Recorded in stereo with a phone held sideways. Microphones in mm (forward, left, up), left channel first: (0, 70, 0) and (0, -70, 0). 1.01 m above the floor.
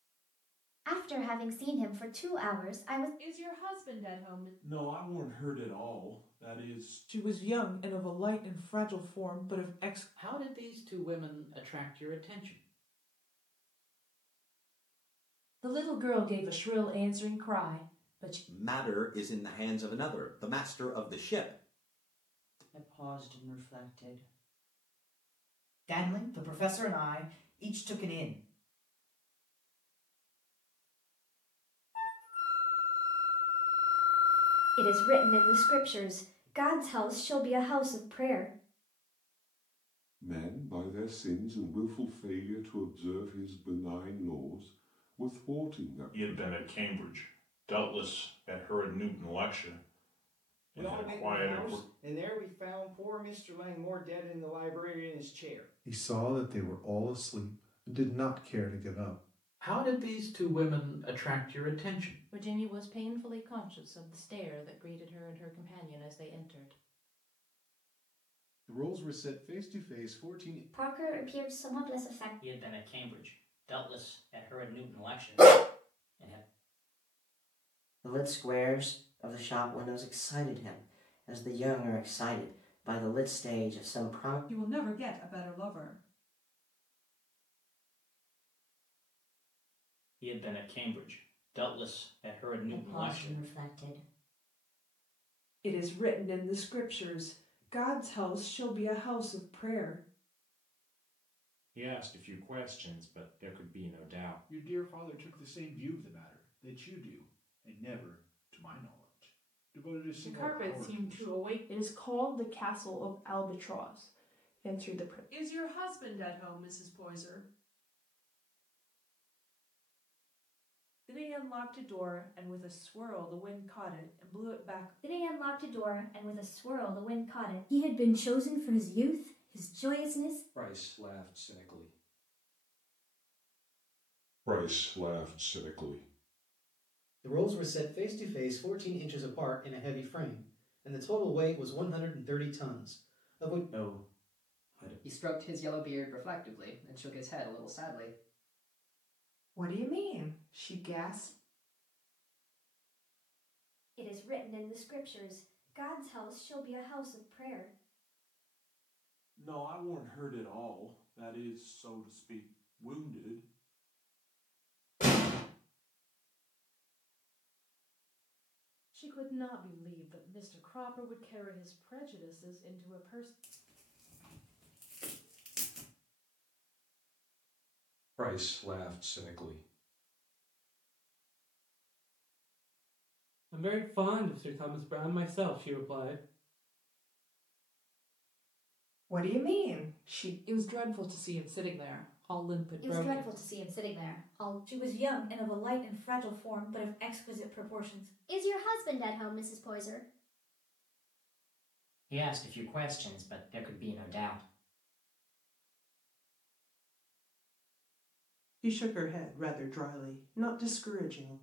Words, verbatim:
After having seen him for two hours, I was. Is your husband at home? No, I weren't hurt at all. That is. She was young and of a light and fragile form, but of ex. How did these two women attract your attention? The little girl gave a shrill answering cry, but she... Matter is in the hands of another, the master of the ship. I paused and reflected. Danling, the professor, and I each took an inn. It is written in the scriptures, God's house shall be a house of prayer. Men, by their sins and willful failure to observe his benign laws, were thwarting that. He had been at Cambridge, doubtless had heard Newton lecture. We ought to make the house, and there we found poor Mister Langmore dead in the library in his chair. He saw that they were all asleep and did not care to get up. How did these two women attract your attention? Virginia was painfully conscious of the stare that greeted her and her companion as they entered. The roles were set face to face fourteen... Parker appeared somewhat less affected. He had been at Cambridge, doubtless had heard Newton lecture, and had... The lit squares of the shop windows excited him, as the young are excited by the lit stage of some prom... You will never get a better lover. He had been at Cambridge, doubtless had heard Newton lecture. And reflected. It is written in the scriptures, God's house shall be a house of prayer. He asked a few questions, but there could be no doubt. Your dear father took the same view of the matter that you do, and never, to my knowledge, devoted a single hour. The carpet seemed to awake. It is called the Castle of Albatross, answered the prince. Is your husband at home, Missus Poyser? Then he unlocked a door, and with a swirl the wind caught it and blew it back. Then he unlocked a door, and with a swirl the wind caught it. He had been chosen for his youth, his joyousness. Bryce laughed cynically. Bryce laughed cynically. The rolls were set face to face fourteen inches apart in a heavy frame, and the total weight was one hundred thirty tons, of which... Oh. He stroked his yellow beard reflectively and shook his head a little sadly. What do you mean? She gasped. It is written in the scriptures, God's house shall be a house of prayer. No, I weren't hurt at all. That is, so to speak, wounded. She could not believe that Mister Cropper would carry his prejudices into a person. Bryce laughed cynically. I'm very fond of Sir Thomas Browne myself, she replied. What do you mean? She... It was dreadful to see him sitting there, all limp and broken. It was dreadful to see him sitting there, all... She was young and of a light and fragile form, but of exquisite proportions. Is your husband at home, Missus Poyser? He asked a few questions, but there could be no doubt. She shook her head rather dryly, not discouraging.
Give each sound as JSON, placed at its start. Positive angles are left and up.
{"t": 0.8, "sound": "a woman speaking", "side_deg": -5, "distance_m": 0.9}
{"t": 3.2, "sound": "a woman speaking", "side_deg": -50, "distance_m": 1.2}
{"t": 4.6, "sound": "a man speaking", "side_deg": 75, "distance_m": 1.4}
{"t": 7.1, "sound": "a woman speaking", "side_deg": 35, "distance_m": 0.5}
{"t": 10.2, "sound": "a man speaking", "side_deg": -40, "distance_m": 0.8}
{"t": 15.6, "sound": "a woman speaking", "side_deg": -30, "distance_m": 0.8}
{"t": 18.5, "sound": "a man speaking", "side_deg": 25, "distance_m": 0.5}
{"t": 22.7, "sound": "a woman speaking", "side_deg": 50, "distance_m": 1.2}
{"t": 25.9, "sound": "a man speaking", "side_deg": 55, "distance_m": 1.4}
{"t": 31.9, "sound": "a flute", "side_deg": 65, "distance_m": 0.5}
{"t": 34.8, "sound": "a woman speaking", "side_deg": -5, "distance_m": 0.7}
{"t": 40.2, "sound": "a man speaking", "side_deg": 0, "distance_m": 1.1}
{"t": 46.1, "sound": "a man speaking", "side_deg": 55, "distance_m": 1.2}
{"t": 50.8, "sound": "a man speaking", "side_deg": -60, "distance_m": 0.8}
{"t": 55.9, "sound": "a man speaking", "side_deg": 0, "distance_m": 1.0}
{"t": 59.6, "sound": "a man speaking", "side_deg": 25, "distance_m": 1.2}
{"t": 62.3, "sound": "a woman speaking", "side_deg": -5, "distance_m": 0.9}
{"t": 68.7, "sound": "a man speaking", "side_deg": -5, "distance_m": 0.9}
{"t": 70.7, "sound": "a woman speaking", "side_deg": 5, "distance_m": 1.0}
{"t": 72.4, "sound": "a man speaking", "side_deg": 60, "distance_m": 1.5}
{"t": 75.4, "sound": "a dog barking", "side_deg": -10, "distance_m": 0.8}
{"t": 78.0, "sound": "a man speaking", "side_deg": 20, "distance_m": 1.4}
{"t": 84.5, "sound": "a woman speaking", "side_deg": 15, "distance_m": 1.5}
{"t": 90.2, "sound": "a man speaking", "side_deg": 55, "distance_m": 1.1}
{"t": 92.7, "sound": "a woman speaking", "side_deg": 60, "distance_m": 1.5}
{"t": 95.6, "sound": "a woman speaking", "side_deg": 50, "distance_m": 0.8}
{"t": 101.8, "sound": "a man speaking", "side_deg": -75, "distance_m": 0.5}
{"t": 104.5, "sound": "a man speaking", "side_deg": 20, "distance_m": 0.7}
{"t": 110.2, "sound": "a woman speaking", "side_deg": -55, "distance_m": 0.8}
{"t": 111.7, "sound": "a woman speaking", "side_deg": 15, "distance_m": 0.6}
{"t": 115.3, "sound": "a woman speaking", "side_deg": 75, "distance_m": 1.4}
{"t": 121.1, "sound": "a woman speaking", "side_deg": 0, "distance_m": 0.8}
{"t": 125.0, "sound": "a woman speaking", "side_deg": 55, "distance_m": 1.3}
{"t": 127.7, "sound": "a woman speaking", "side_deg": 25, "distance_m": 0.7}
{"t": 130.6, "sound": "a man speaking", "side_deg": 50, "distance_m": 1.2}
{"t": 134.5, "sound": "a man speaking", "side_deg": -60, "distance_m": 1.0}
{"t": 137.2, "sound": "a man speaking", "side_deg": 60, "distance_m": 1.3}
{"t": 143.7, "sound": "a man speaking", "side_deg": 55, "distance_m": 1.2}
{"t": 145.0, "sound": "a man speaking", "side_deg": 20, "distance_m": 1.5}
{"t": 149.6, "sound": "a woman speaking", "side_deg": 25, "distance_m": 1.1}
{"t": 154.0, "sound": "a woman speaking", "side_deg": 35, "distance_m": 1.4}
{"t": 159.4, "sound": "a man speaking", "side_deg": -5, "distance_m": 0.7}
{"t": 165.0, "sound": "an explosion", "side_deg": 65, "distance_m": 1.3}
{"t": 168.9, "sound": "a woman speaking", "side_deg": 5, "distance_m": 1.1}
{"t": 173.4, "sound": "tearing paper", "side_deg": -5, "distance_m": 0.8}
{"t": 178.2, "sound": "a man speaking", "side_deg": -5, "distance_m": 0.9}
{"t": 183.5, "sound": "a man speaking", "side_deg": -40, "distance_m": 0.6}
{"t": 189.1, "sound": "a woman speaking", "side_deg": -10, "distance_m": 1.0}
{"t": 190.5, "sound": "a woman speaking", "side_deg": -35, "distance_m": 0.6}
{"t": 192.8, "sound": "a woman speaking", "side_deg": 25, "distance_m": 0.9}
{"t": 194.7, "sound": "a woman speaking", "side_deg": 75, "distance_m": 1.3}
{"t": 198.3, "sound": "a woman speaking", "side_deg": 30, "distance_m": 0.7}
{"t": 202.1, "sound": "a man speaking", "side_deg": 75, "distance_m": 1.4}
{"t": 208.6, "sound": "a woman speaking", "side_deg": 5, "distance_m": 0.8}